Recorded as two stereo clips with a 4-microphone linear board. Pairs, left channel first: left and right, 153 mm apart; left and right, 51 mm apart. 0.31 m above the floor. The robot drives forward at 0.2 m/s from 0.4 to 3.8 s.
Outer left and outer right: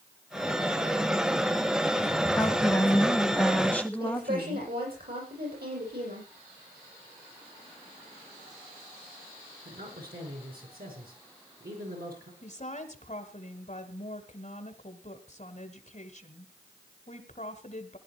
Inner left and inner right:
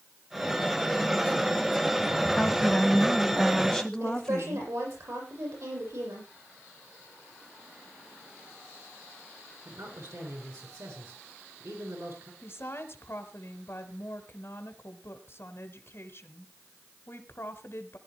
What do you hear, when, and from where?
2.4 s a woman speaking: 10° left (ahead or behind), 1.6 m
4.0 s a woman speaking: 85° right, 9.5 m
9.7 s a man speaking: 75° right (ahead or behind), 6 m
12.4 s a woman speaking: 50° left (ahead or behind), 1.4 m